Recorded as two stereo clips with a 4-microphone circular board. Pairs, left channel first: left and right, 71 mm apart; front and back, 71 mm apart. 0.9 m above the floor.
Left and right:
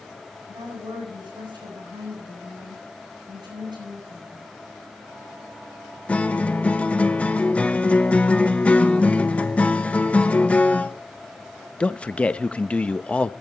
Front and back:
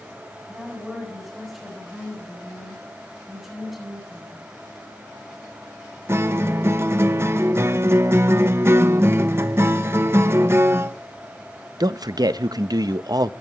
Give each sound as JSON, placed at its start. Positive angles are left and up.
{"t": 0.5, "sound": "a woman speaking", "azimuth_deg": -95, "distance_m": 5.0}
{"t": 6.1, "sound": "a guitar", "azimuth_deg": 150, "distance_m": 0.6}
{"t": 11.8, "sound": "a man speaking", "azimuth_deg": 160, "distance_m": 0.5}